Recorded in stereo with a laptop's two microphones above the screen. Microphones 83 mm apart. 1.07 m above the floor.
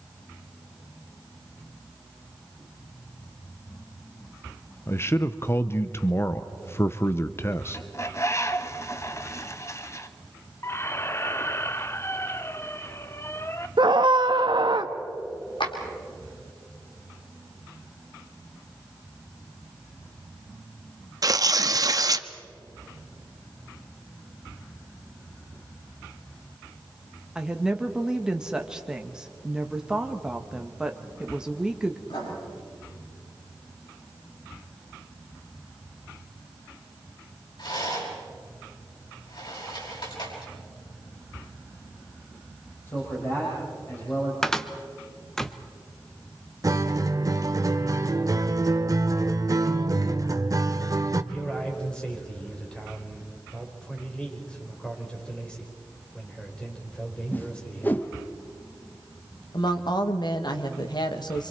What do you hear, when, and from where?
4.9 s a man speaking: 30° left (ahead or behind), 0.6 m
7.7 s a bird: 35° left (ahead or behind), 1.1 m
10.6 s a squeak: 30° left (ahead or behind), 0.8 m
13.8 s a scream: 70° right (ahead or behind), 1.4 m
15.6 s a clap: 85° left, 3 m
21.2 s tearing paper: 50° right (ahead or behind), 0.9 m
27.4 s a woman speaking: 10° right (ahead or behind), 1.6 m
32.1 s writing: 85° left, 7 m
37.6 s a rattle: 65° left (ahead or behind), 5.5 m
42.9 s a man speaking: 30° left (ahead or behind), 6.5 m
44.4 s a cupboard door: 5° left (ahead or behind), 0.7 m
46.6 s a guitar: 45° right (ahead or behind), 1.0 m
51.3 s a man speaking: 10° left (ahead or behind), 4.5 m
57.3 s a whoosh: 20° left (ahead or behind), 1.1 m
59.5 s a woman speaking: 60° left (ahead or behind), 1.4 m